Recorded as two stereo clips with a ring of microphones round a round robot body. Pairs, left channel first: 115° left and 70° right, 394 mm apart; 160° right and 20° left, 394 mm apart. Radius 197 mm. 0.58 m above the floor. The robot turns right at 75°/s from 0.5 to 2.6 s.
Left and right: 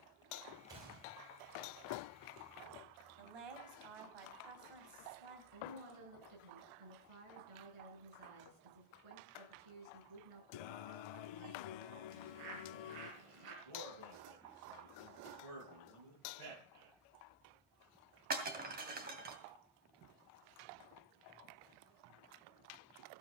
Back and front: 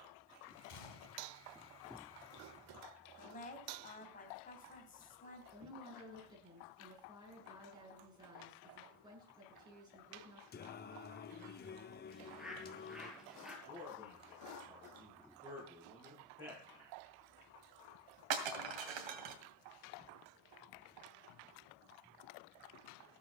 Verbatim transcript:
Leg up by cross-side slide. Everyone looked at him, and the fire died out of his eyes as it quenched by the tears he would not Horrible. Horrible.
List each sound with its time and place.
0.7 s a gunshot: 150° right, 3.5 m; by 1.2 s 110° right, 3.5 m
3.2 s a woman speaking: 85° right, 4 m
5.5 s a woman speaking: 60° right, 7.5 m
10.5 s singing: 135° left, 0.5 m
12.1 s a bird: 65° right, 4 m
13.7 s a man speaking: 60° right, 10 m
18.3 s breaking glass: straight ahead, 2.5 m